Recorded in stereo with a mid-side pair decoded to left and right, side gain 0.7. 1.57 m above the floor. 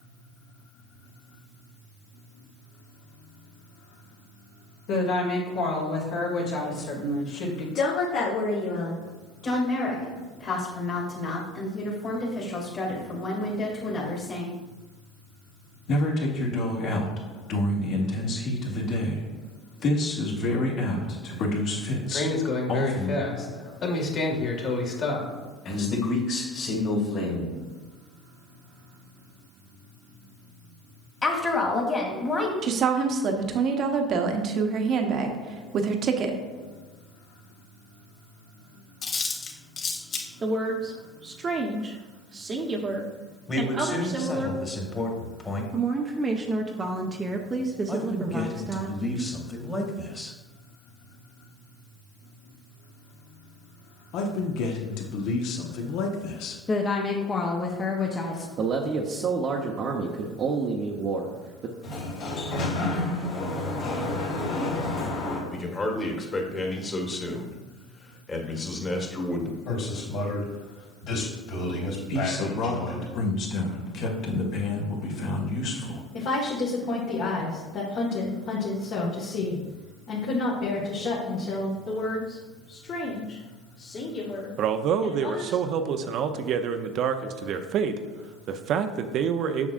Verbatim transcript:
So that I may quarrel with her, which I certainly should do. Don't let that worry you, Ellen. John Merrick passed from mouth to mouth, and the uniformed official strutted from one window to another, saying, Never take your dog out during the intense heat of the day. This is very apt to produce fits. The train is going very Often. fast. Let me stand here till we stop. As the Greeks signal flame. After all, again, why? She saw him slip a twenty dollar bill into her handbag with her ticket. The words strange, singular, we and would other soon similar. Settle this important point. For more information or to volunteer, please visit LibriVox dot org. I wouldn't believe something like this. I've been getting to believe something like this. That I may quarrel with her, which I... The levy of so large an army could only mean war. But... We can hardly expect Penny so soon. And Missus Nestor would... Ursus muttered, this building is back of rock and brimstone kept in the pan will be found useful. If I should disappoint the eyes that hunted, hunted so to see, and could not bear to shut until the words strange, singular. But although they were so helpless and altogether in the dark as to their fate, the fact that they were able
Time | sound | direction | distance
4.9 | a woman speaking | 65° left | 2.5 m
7.8 | a woman speaking | 60° left | 1.3 m
9.4 | a woman speaking | 40° left | 2.5 m
15.9 | a man speaking | 50° left | 2.0 m
22.1 | a man speaking | 45° left | 1.9 m
25.6 | a man speaking | 40° left | 2.5 m
31.2 | a woman speaking | 20° left | 1.8 m
32.6 | a woman speaking | 45° right | 0.9 m
39.0 | chewing | 45° left | 1.5 m
40.4 | a woman speaking | 30° right | 0.9 m
43.5 | a man speaking | 25° left | 1.7 m
45.7 | a woman speaking | 25° right | 0.6 m
47.9 | a man speaking | 15° left | 1.5 m
54.1 | a man speaking | 60° left | 1.0 m
56.7 | a woman speaking | 25° left | 0.8 m
58.6 | a man speaking | 45° right | 0.8 m
61.8 | a sliding door | 65° left | 2.5 m
65.5 | a man speaking | 25° left | 1.5 m
69.7 | a man speaking | 60° left | 3 m
72.1 | a man speaking | 60° left | 1.7 m
76.1 | a woman speaking | 55° left | 1.6 m
81.9 | a woman speaking | 35° left | 1.5 m
84.6 | a man speaking | 50° right | 0.5 m